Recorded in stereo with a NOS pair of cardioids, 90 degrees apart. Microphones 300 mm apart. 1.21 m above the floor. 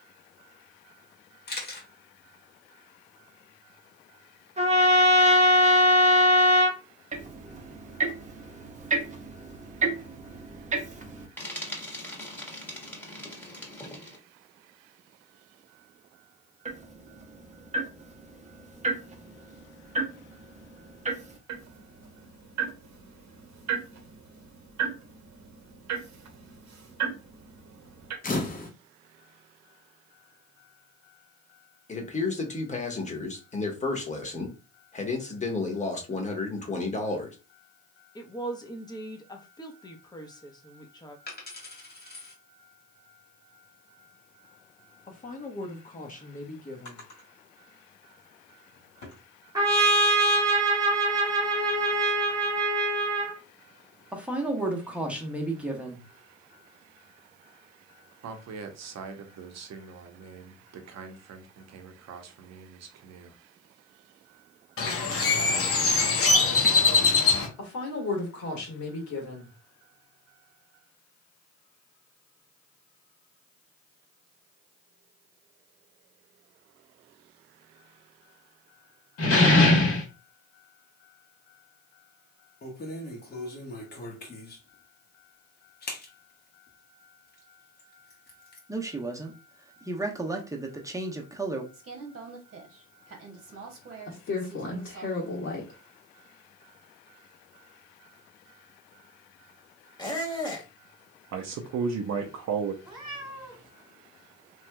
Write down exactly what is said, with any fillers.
It appears the two passengers, in their first lesson, had incidentally lost one hundred twenty dollars. It was indeed a filthy process in which I... A final word of caution may be given. A final word of caution may be given. Promptly at sight of the signal I made, the kind Frenchman came across from me in his canoe. A final word of caution may be given. Opening and closing my card keys. No, she wasn't. He recollected that the change of color... Skin and bone of fish, cut into small squares... A fearful and terrible light. I suppose you might call it...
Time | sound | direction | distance
1.5 | a camera shutter | 35° left | 1.3 m
4.6 | a trumpet | 20° right | 1.0 m
7.1 | ticking | 25° right | 0.8 m
11.4 | frying | 5° left | 1.3 m
16.6 | ticking | 25° right | 0.7 m
21.5 | ticking | 65° right | 0.9 m
28.2 | a camera shutter | 30° left | 0.9 m
31.9 | a man speaking | 25° left | 1.2 m
38.1 | a woman speaking | 15° left | 0.9 m
41.3 | a dropped coin | 35° left | 1.5 m
45.1 | a woman speaking | 25° left | 0.9 m
46.9 | a drawer | 65° left | 1.8 m
49.5 | a trumpet | 15° right | 1.3 m
54.1 | a woman speaking | 5° right | 1.0 m
58.2 | a man speaking | 65° right | 0.8 m
64.8 | a bird | 50° left | 0.9 m
67.6 | a woman speaking | 65° left | 1.6 m
79.2 | a door slam | 50° left | 1.4 m
82.6 | keys jangling | 35° left | 1.1 m
88.7 | a man speaking | 10° right | 0.9 m
91.7 | a woman speaking | 45° right | 1.1 m
94.1 | a woman speaking | 55° left | 1.3 m
100.0 | a squeak | 15° left | 1.3 m
101.3 | a man speaking | 65° right | 0.6 m
102.8 | a cat meowing | 15° right | 1.6 m